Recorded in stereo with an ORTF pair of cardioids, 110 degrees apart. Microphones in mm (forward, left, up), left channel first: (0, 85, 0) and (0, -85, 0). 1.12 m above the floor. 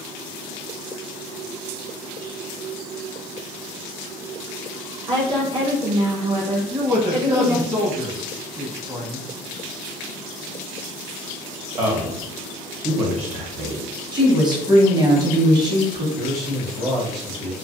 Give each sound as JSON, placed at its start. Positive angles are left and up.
{"t": 5.1, "sound": "a woman speaking", "azimuth_deg": -30, "distance_m": 0.6}
{"t": 6.7, "sound": "a man speaking", "azimuth_deg": -20, "distance_m": 0.9}
{"t": 11.8, "sound": "a man speaking", "azimuth_deg": -45, "distance_m": 1.2}
{"t": 14.1, "sound": "a woman speaking", "azimuth_deg": -25, "distance_m": 1.0}
{"t": 16.2, "sound": "a man speaking", "azimuth_deg": -25, "distance_m": 0.9}